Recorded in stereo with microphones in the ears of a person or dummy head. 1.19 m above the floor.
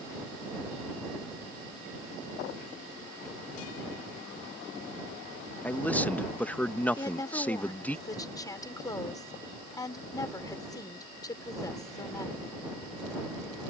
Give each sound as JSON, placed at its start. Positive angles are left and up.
{"t": 5.6, "sound": "a man speaking", "side_deg": 5}
{"t": 7.0, "sound": "a woman speaking", "side_deg": 20}